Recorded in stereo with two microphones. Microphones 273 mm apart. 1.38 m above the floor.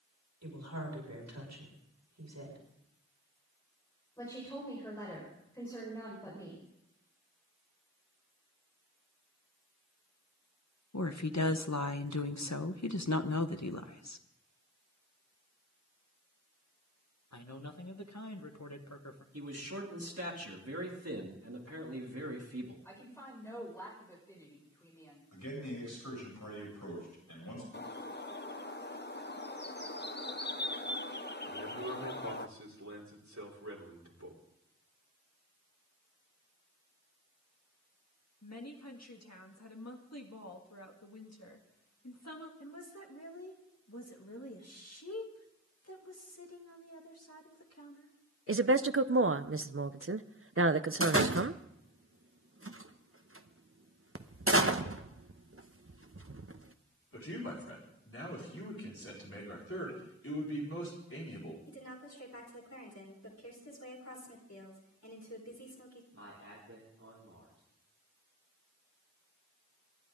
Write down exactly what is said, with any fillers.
It will hardly bear touching, he said. When she told me her letter concerned none but me. Or if he does lie in doing so, he does not know that he lies. I know nothing of the kind, retorted Parker. He was short in stature, very thin, and apparently very feeble. I can find no lack of affinity between the ends. Again, the excursion party approached, and once your hypothesis lends itself readily to both. Many country towns had a monthly ball throughout the winter, and some of and was that really? Was it really a sheep that was sitting on the other side of the counter? Is it best to cook more, Missus Morganson, now that the sun has come? But you, my friend, now if you would consent to make our third, it would be most amiable. He did not go straight back to the Clarendon, but pierced his way across Smithfield and into a busy, smoky... My advent on Mars.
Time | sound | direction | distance
0.4 | a woman speaking | 80° right | 6 m
4.2 | a woman speaking | 10° left (ahead or behind) | 4.5 m
10.9 | a woman speaking | 80° left | 0.9 m
17.3 | a man speaking | 80° left | 1.4 m
19.3 | a man speaking | 60° right (ahead or behind) | 2.5 m
22.9 | a woman speaking | 10° left (ahead or behind) | 6 m
25.3 | a man speaking | 80° left | 8 m
27.7 | a bird | 40° left (ahead or behind) | 0.6 m
31.5 | a man speaking | 80° right | 3.5 m
38.4 | a woman speaking | 70° left (ahead or behind) | 1.6 m
42.6 | a woman speaking | 65° left (ahead or behind) | 2 m
48.5 | a woman speaking | 50° right (ahead or behind) | 0.5 m
51.0 | a door slam | 50° right (ahead or behind) | 0.8 m
57.1 | a man speaking | 55° left (ahead or behind) | 4.5 m
61.7 | a woman speaking | 70° left (ahead or behind) | 4 m
66.1 | a man speaking | 70° right (ahead or behind) | 3.5 m